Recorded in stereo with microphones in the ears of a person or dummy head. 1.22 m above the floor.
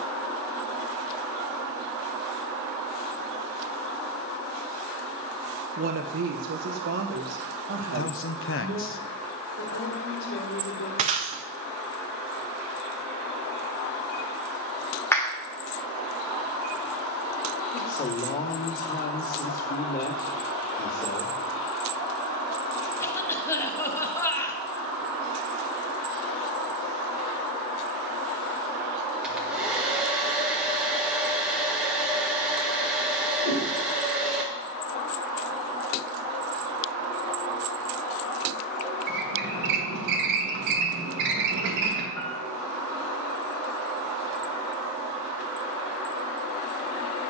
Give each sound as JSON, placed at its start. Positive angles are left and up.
{"t": 5.8, "sound": "a woman speaking", "side_deg": -35, "distance_m": 0.6}
{"t": 7.8, "sound": "a man speaking", "side_deg": 55, "distance_m": 0.7}
{"t": 9.6, "sound": "a woman speaking", "side_deg": 65, "distance_m": 2.0}
{"t": 11.0, "sound": "breaking glass", "side_deg": -35, "distance_m": 0.6}
{"t": 15.1, "sound": "a clap", "side_deg": 5, "distance_m": 1.4}
{"t": 17.7, "sound": "a man speaking", "side_deg": 55, "distance_m": 2.0}
{"t": 23.0, "sound": "a cough", "side_deg": 20, "distance_m": 1.6}
{"t": 29.2, "sound": "a hair dryer", "side_deg": -10, "distance_m": 1.4}
{"t": 33.4, "sound": "a whoosh", "side_deg": 70, "distance_m": 2.5}
{"t": 39.1, "sound": "a squeak", "side_deg": -55, "distance_m": 1.3}
{"t": 42.2, "sound": "a piano", "side_deg": 0, "distance_m": 3.0}